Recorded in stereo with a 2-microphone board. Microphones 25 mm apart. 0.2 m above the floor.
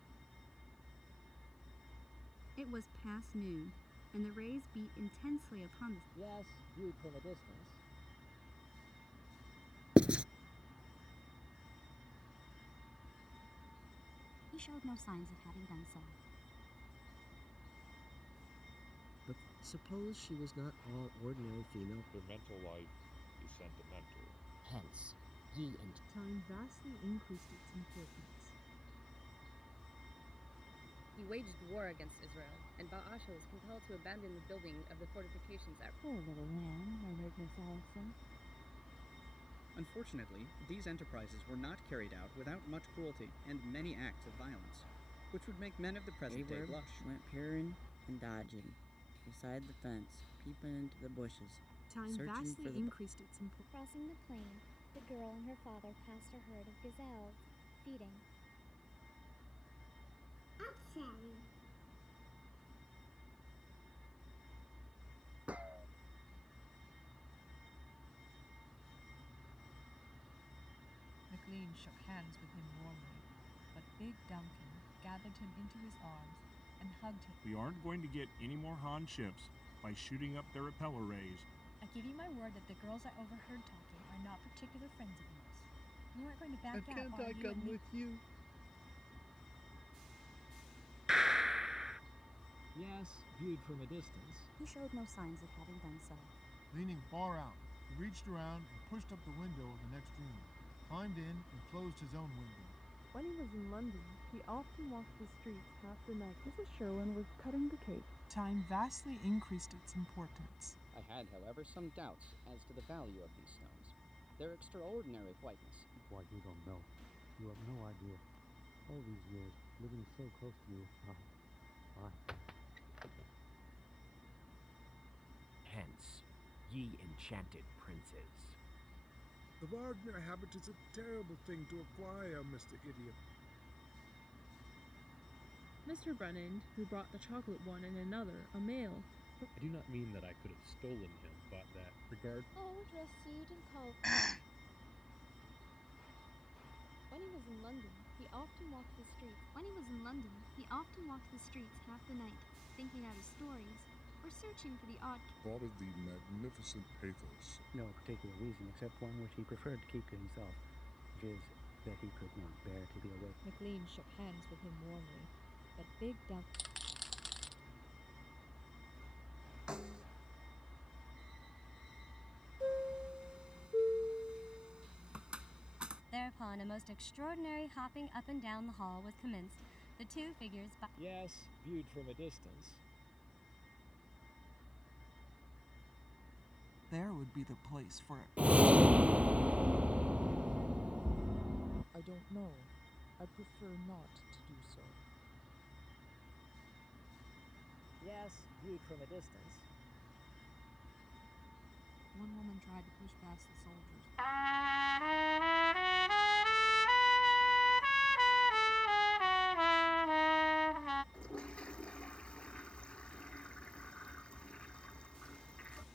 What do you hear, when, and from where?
2.6 s a woman speaking: 10° right (ahead or behind)
6.2 s a man speaking: 20° left (ahead or behind)
10.0 s writing: 55° right (ahead or behind)
14.5 s a woman speaking: 45° left (ahead or behind)
19.3 s a man speaking: 5° right (ahead or behind)
22.1 s a man speaking: 65° left (ahead or behind)
24.6 s a woman speaking: 55° right (ahead or behind)
26.1 s a woman speaking: 25° right (ahead or behind)
31.2 s a woman speaking: 70° right (ahead or behind)
36.0 s a woman speaking: 75° left (ahead or behind)
39.8 s a man speaking: 20° left (ahead or behind)
46.3 s a man speaking: 5° left (ahead or behind)
51.9 s a woman speaking: 20° right (ahead or behind)
53.7 s a woman speaking: 30° left (ahead or behind)
60.6 s a child speaking: 10° left (ahead or behind)
65.5 s a gunshot: 85° right
71.3 s a woman speaking: 15° left (ahead or behind)
77.4 s a man speaking: 5° left (ahead or behind)
81.8 s a woman speaking: 25° left (ahead or behind)
86.7 s a man speaking: 50° left (ahead or behind)
91.1 s a gunshot: 25° right (ahead or behind)
92.8 s a man speaking: 50° right (ahead or behind)
94.6 s a woman speaking: 5° right (ahead or behind)
96.7 s a man speaking: 5° right (ahead or behind)
103.1 s a woman speaking: 25° left (ahead or behind)
106.5 s a woman speaking: 20° right (ahead or behind)
108.3 s a woman speaking: 15° right (ahead or behind)
110.9 s a man speaking: 70° right (ahead or behind)
116.1 s a man speaking: 50° right (ahead or behind)
122.3 s a squeak: 30° right (ahead or behind)
125.7 s a woman speaking: 25° right (ahead or behind)
129.6 s a man speaking: 30° right (ahead or behind)
135.9 s a woman speaking: 60° right (ahead or behind)
139.6 s a man speaking: 30° right (ahead or behind)
142.6 s a woman speaking: 45° left (ahead or behind)
144.0 s a cough: 15° left (ahead or behind)
147.1 s a woman speaking: 75° right (ahead or behind)
149.6 s a woman speaking: 40° left (ahead or behind)
155.4 s a man speaking: 20° right (ahead or behind)
157.7 s a man speaking: 35° right (ahead or behind)
163.4 s a woman speaking: 10° right (ahead or behind)
166.5 s a rattle: 5° right (ahead or behind)
169.7 s a snare drum: 45° right (ahead or behind)
172.6 s a chime: 55° right (ahead or behind)
176.1 s a woman speaking: 25° left (ahead or behind)
181.0 s a man speaking: 30° right (ahead or behind)
186.9 s a woman speaking: 25° right (ahead or behind)
188.4 s a whoosh: 75° right (ahead or behind)
191.9 s a woman speaking: 15° right (ahead or behind)
198.0 s a man speaking: 45° right (ahead or behind)
202.1 s a woman speaking: 5° left (ahead or behind)
204.2 s a trumpet: 5° left (ahead or behind)
211.1 s a toilet flushing: 60° left (ahead or behind)